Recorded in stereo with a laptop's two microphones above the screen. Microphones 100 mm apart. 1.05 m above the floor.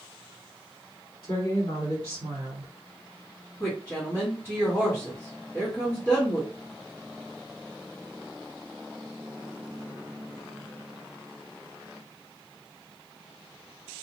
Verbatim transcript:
Sergei Ivanovich smiled. Quick, gentlemen, to your horses. There comes Dunwood.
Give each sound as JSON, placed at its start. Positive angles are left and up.
{"t": 1.2, "sound": "a woman speaking", "side_deg": 60, "distance_m": 1.9}
{"t": 3.6, "sound": "a woman speaking", "side_deg": 35, "distance_m": 1.2}